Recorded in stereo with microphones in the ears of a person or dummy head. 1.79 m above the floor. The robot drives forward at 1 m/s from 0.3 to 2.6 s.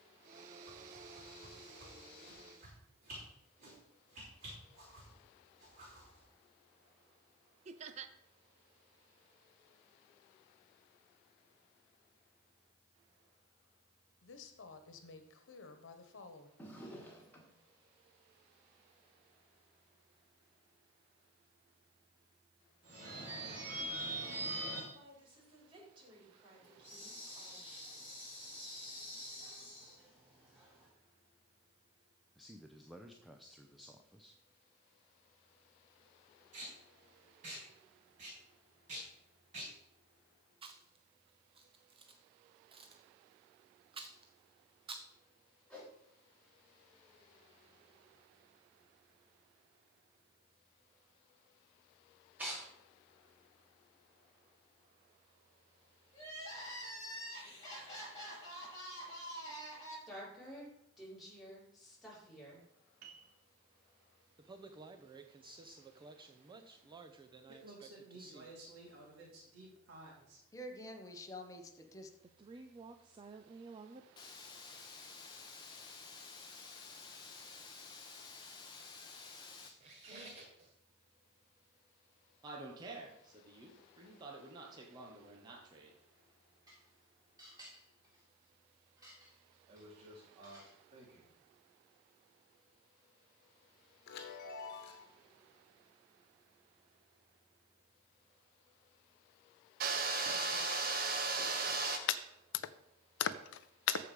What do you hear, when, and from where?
0.7 s a whoosh: 65° right (ahead or behind), 4 m; by 6.3 s 45° right (ahead or behind), 5 m
7.7 s laughter: 40° right (ahead or behind), 1.0 m
14.2 s a woman speaking: 75° left (ahead or behind), 1.4 m
16.6 s a drawer: 10° left (ahead or behind), 1.6 m
22.8 s a phone ringing: 50° right (ahead or behind), 4.5 m
24.9 s a woman speaking: 30° right (ahead or behind), 4 m
26.6 s a hiss: 10° right (ahead or behind), 6.5 m
32.4 s a man speaking: centre (ahead or behind), 0.7 m
36.5 s tape being pulled: 45° right (ahead or behind), 5 m
40.6 s chewing: 30° right (ahead or behind), 0.8 m
45.7 s a whoosh: 5° left (ahead or behind), 3.5 m
52.4 s tearing paper: 10° right (ahead or behind), 4 m
56.1 s crying: 20° left (ahead or behind), 6 m
60.1 s a woman speaking: centre (ahead or behind), 5.5 m
63.0 s a piano: 45° right (ahead or behind), 1.1 m
64.4 s a man speaking: 25° right (ahead or behind), 0.9 m
67.5 s a man speaking: 65° right (ahead or behind), 3.5 m
70.5 s a man speaking: 20° left (ahead or behind), 1.5 m
72.2 s a woman speaking: 30° right (ahead or behind), 0.6 m
74.2 s a hiss: 20° left (ahead or behind), 0.7 m
79.8 s a squeak: 25° right (ahead or behind), 1.6 m
82.4 s a man speaking: 25° right (ahead or behind), 1.4 m
86.7 s dishes clattering: 20° right (ahead or behind), 3.5 m
89.7 s a man speaking: 35° right (ahead or behind), 3.5 m
94.1 s a chime: 60° left (ahead or behind), 1.2 m
99.8 s a hair dryer: 55° right (ahead or behind), 1.2 m
102.1 s chopping: 70° left (ahead or behind), 0.5 m